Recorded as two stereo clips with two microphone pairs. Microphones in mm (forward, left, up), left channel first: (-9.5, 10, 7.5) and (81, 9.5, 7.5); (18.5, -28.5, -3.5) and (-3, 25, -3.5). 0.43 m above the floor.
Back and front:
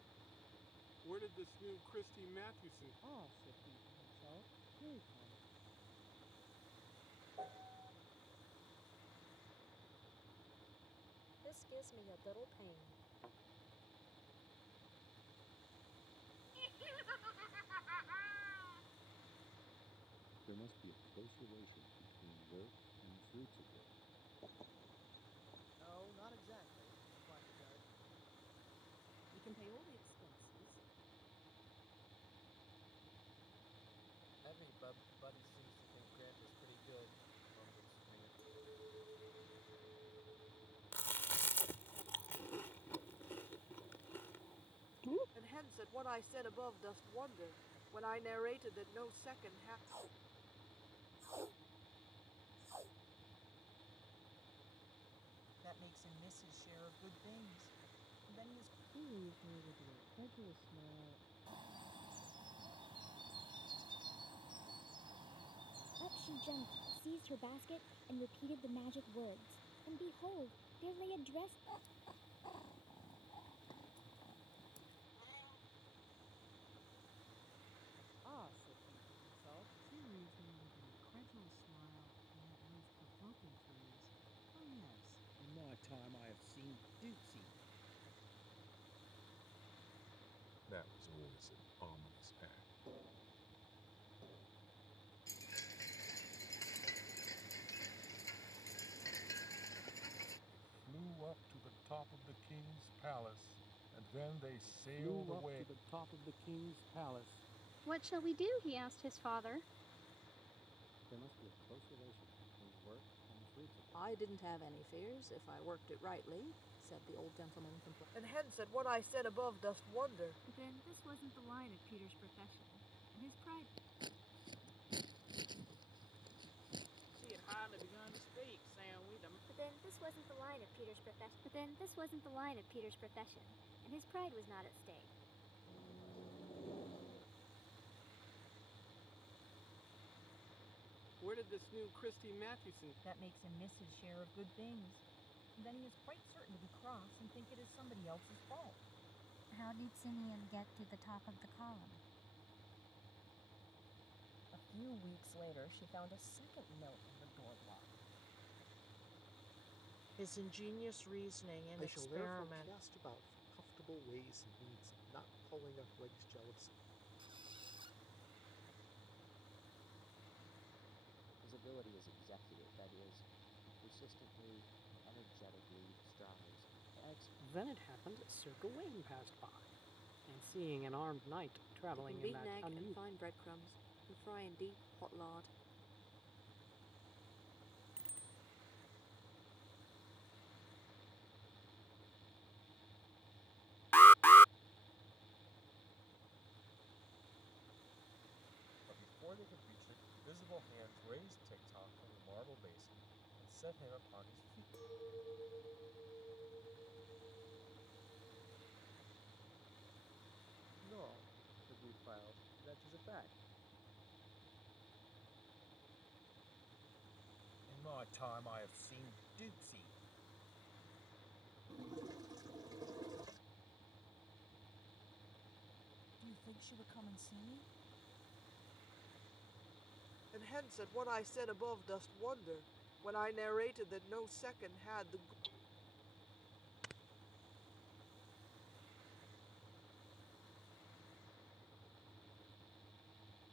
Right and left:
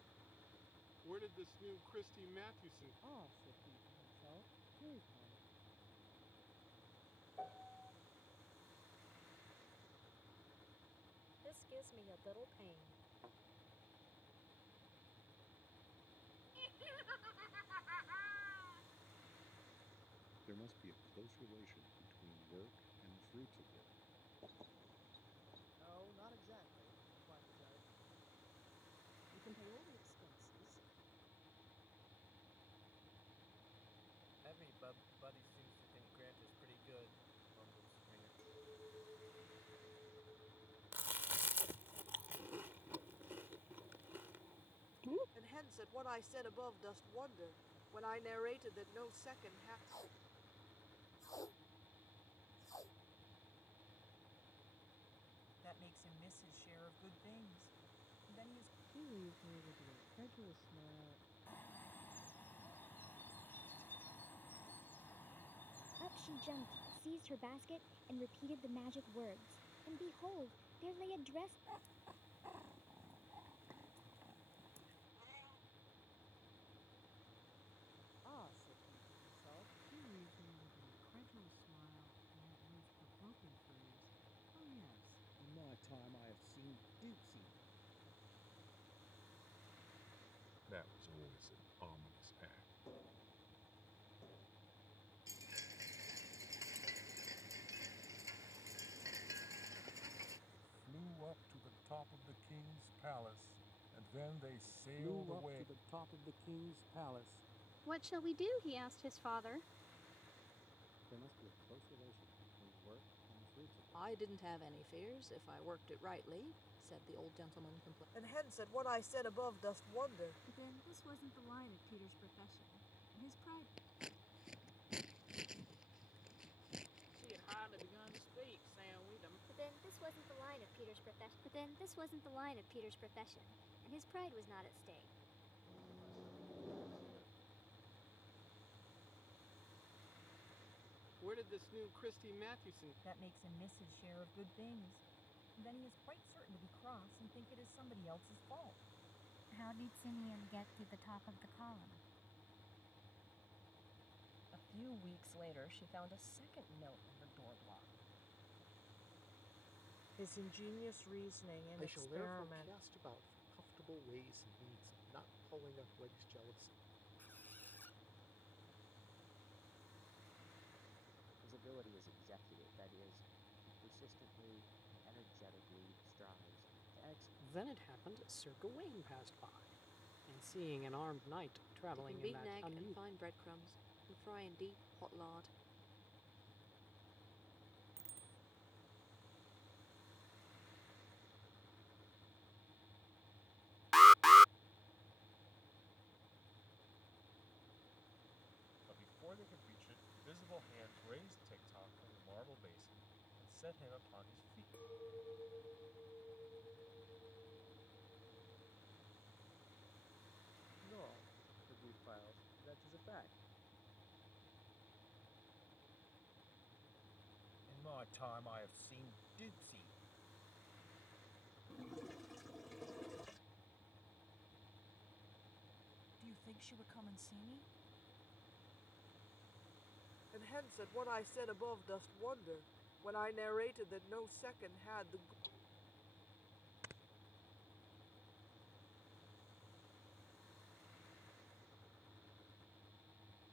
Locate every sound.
1.0 s a man speaking: 150° left
3.0 s a woman speaking: 60° left
7.4 s a piano: 25° left
11.4 s a woman speaking: 145° left
13.2 s a thud: 105° left
16.6 s laughter: 65° left
20.5 s a man speaking: 155° right
24.4 s keys jangling: 120° left
25.8 s a man speaking: 90° left
29.3 s a woman speaking: 110° left
34.4 s a man speaking: 155° left
38.4 s a clink: 10° left
40.9 s chewing: 125° left
45.4 s a woman speaking: 50° left
49.9 s tape being pulled: 60° right
55.6 s a woman speaking: 40° right
58.9 s a woman speaking: 20° left
61.5 s a bird: 20° right
66.0 s a woman speaking: 170° right
71.7 s a cat meowing: 150° left
75.2 s a cat meowing: 135° left
78.2 s a woman speaking: 70° right
79.8 s a woman speaking: 60° left
85.4 s a man speaking: 90° right
90.7 s a man speaking: 160° left
92.8 s tapping: 35° right
95.3 s a chime: 125° left
100.5 s a man speaking: 75° left
104.6 s a man speaking: 70° left
107.9 s a woman speaking: 55° left
111.1 s a man speaking: 70° left
113.9 s a woman speaking: 170° right
118.2 s a woman speaking: 65° right
120.5 s a woman speaking: 70° right
123.8 s scissors: 35° left
127.2 s a woman speaking: 115° left
129.5 s a woman speaking: 55° left
131.4 s a woman speaking: 35° left
135.7 s a microwave: 165° right
141.2 s a man speaking: 135° left
143.0 s a woman speaking: 110° right
149.5 s a woman speaking: 125° right
154.5 s a woman speaking: 145° right
160.2 s a woman speaking: 95° right
161.8 s a man speaking: 135° left
167.2 s a squeak: 15° right
171.4 s a man speaking: 145° left
177.4 s a man speaking: straight ahead
181.9 s a woman speaking: 160° left
188.0 s a bicycle bell: 100° left
193.9 s an alarm: 145° right
198.9 s a man speaking: 35° left
204.7 s a clink: 125° right
210.8 s a man speaking: 50° right
217.7 s a man speaking: 115° right
221.7 s a splash: 20° left
226.2 s a woman speaking: 150° right
230.3 s a woman speaking: 100° right
235.4 s hammering: 95° right
236.8 s snoring: 90° left